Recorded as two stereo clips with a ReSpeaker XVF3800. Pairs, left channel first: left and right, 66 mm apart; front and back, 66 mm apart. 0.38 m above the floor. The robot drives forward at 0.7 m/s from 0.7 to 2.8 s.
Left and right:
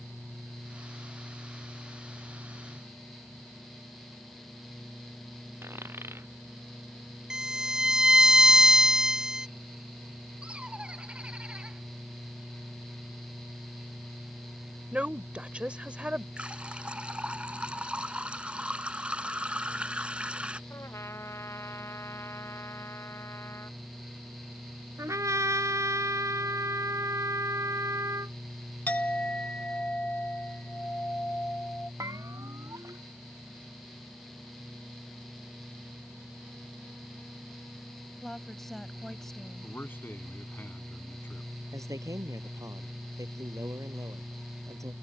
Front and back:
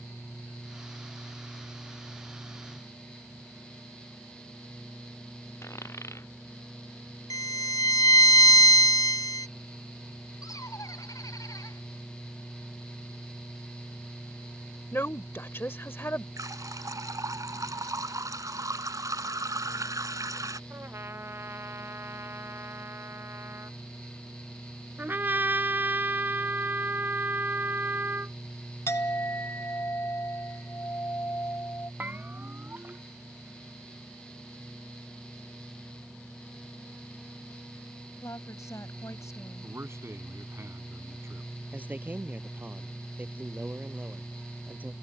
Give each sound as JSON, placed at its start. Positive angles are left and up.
{"t": 5.6, "sound": "a dropped coin", "azimuth_deg": -40}
{"t": 7.3, "sound": "a violin", "azimuth_deg": -10}
{"t": 10.4, "sound": "laughter", "azimuth_deg": -15}
{"t": 14.9, "sound": "a woman speaking", "azimuth_deg": -30}
{"t": 16.4, "sound": "a running tap", "azimuth_deg": -160}
{"t": 20.7, "sound": "a trumpet", "azimuth_deg": 130}
{"t": 25.0, "sound": "a trumpet", "azimuth_deg": -125}
{"t": 28.9, "sound": "a clink", "azimuth_deg": 30}
{"t": 32.0, "sound": "a bell", "azimuth_deg": -120}
{"t": 38.2, "sound": "a woman speaking", "azimuth_deg": 5}
{"t": 39.6, "sound": "a man speaking", "azimuth_deg": 140}
{"t": 41.7, "sound": "a man speaking", "azimuth_deg": -120}